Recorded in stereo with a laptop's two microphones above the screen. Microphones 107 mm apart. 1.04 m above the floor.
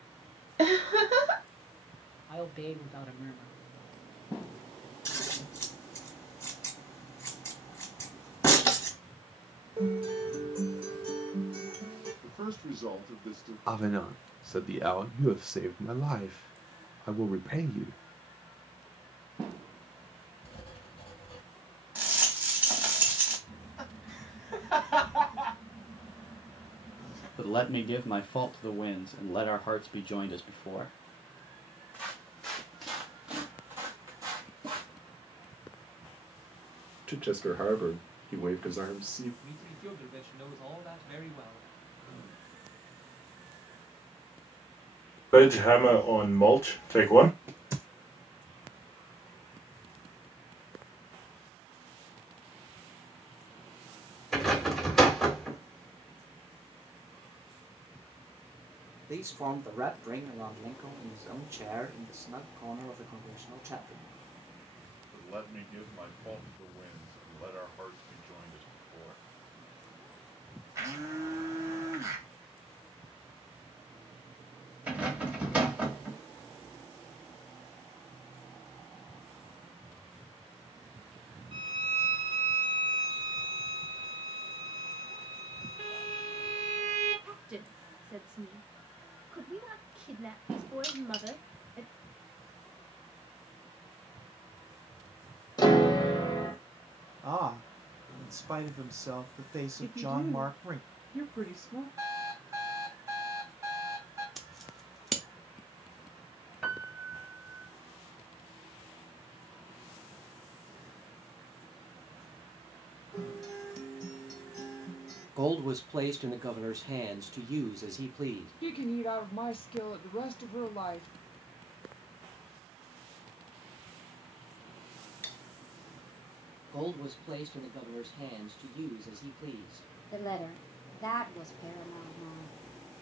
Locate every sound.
0.6 s a giggle: 80° right, 1.1 m
2.3 s a man speaking: 10° left (ahead or behind), 0.6 m
5.0 s scissors: 25° left (ahead or behind), 1.5 m
9.8 s a guitar: 50° right (ahead or behind), 1.4 m
12.2 s a man speaking: 40° right (ahead or behind), 1.1 m
13.7 s a man speaking: 5° right (ahead or behind), 0.6 m
20.4 s writing: 55° left (ahead or behind), 1.0 m
21.9 s a rattle: 15° right (ahead or behind), 1.5 m
23.5 s laughter: centre (ahead or behind), 1.8 m
27.4 s a man speaking: 45° left (ahead or behind), 0.6 m
31.9 s footsteps: 10° left (ahead or behind), 1.8 m; by 34.9 s 40° right (ahead or behind), 1.3 m
37.1 s a man speaking: 15° right (ahead or behind), 1.3 m
39.4 s a man speaking: 10° right (ahead or behind), 1.5 m
45.3 s hammering: 25° left (ahead or behind), 1.2 m
47.5 s a crack: 20° right (ahead or behind), 0.7 m
54.3 s a rattle: centre (ahead or behind), 1.4 m
59.1 s a man speaking: 25° right (ahead or behind), 0.7 m
65.1 s a man speaking: centre (ahead or behind), 1.6 m
70.8 s a blender: 25° right (ahead or behind), 1.3 m
74.9 s a rattle: 10° right (ahead or behind), 1.4 m
81.5 s a violin: 55° right (ahead or behind), 1.0 m
85.8 s a violin: 85° right, 0.7 m
87.2 s a woman speaking: 10° right (ahead or behind), 0.8 m
90.8 s crushing: centre (ahead or behind), 1.7 m
95.6 s a piano: 35° left (ahead or behind), 0.6 m
97.2 s a man speaking: 25° right (ahead or behind), 0.6 m
99.8 s a woman speaking: 5° left (ahead or behind), 1.0 m
102.0 s an alarm clock: 25° right (ahead or behind), 0.9 m
104.4 s scissors: centre (ahead or behind), 0.5 m
106.6 s a piano: 5° left (ahead or behind), 1.7 m
113.1 s a guitar: 5° left (ahead or behind), 1.7 m
115.4 s a man speaking: 30° right (ahead or behind), 0.6 m
118.6 s a woman speaking: 50° left (ahead or behind), 0.7 m
125.2 s cutlery clinking: 20° left (ahead or behind), 0.5 m
126.7 s a man speaking: 45° right (ahead or behind), 1.0 m
130.1 s a woman speaking: 30° left (ahead or behind), 1.0 m